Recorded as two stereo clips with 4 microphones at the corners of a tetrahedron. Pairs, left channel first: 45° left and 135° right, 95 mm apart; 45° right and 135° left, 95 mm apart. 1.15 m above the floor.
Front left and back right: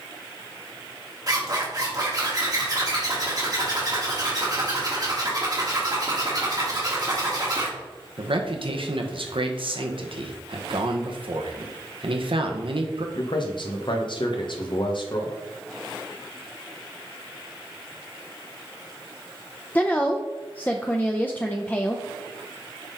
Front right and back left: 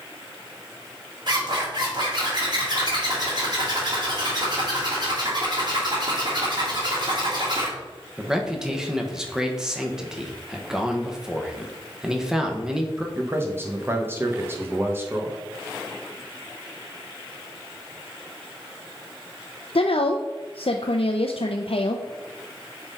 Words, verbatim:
The reputation of his great sanctity had gone before him, and he found many... Your presence in the private staircase was the last straw. Dunno, said Cornelius, turning pale.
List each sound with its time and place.
1.3 s a zipper: 175° left, 2.5 m
8.2 s a man speaking: 140° right, 1.2 m
13.2 s a man speaking: 70° left, 1.3 m
19.8 s a woman speaking: 25° right, 0.5 m